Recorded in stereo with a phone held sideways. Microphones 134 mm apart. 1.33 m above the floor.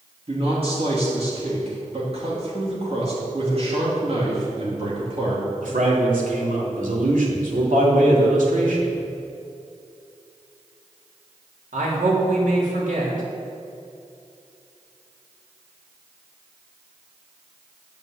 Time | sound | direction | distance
0.3 | a man speaking | 50° right (ahead or behind) | 3 m
5.6 | a man speaking | 80° right | 3 m
11.7 | a man speaking | 85° right | 3.5 m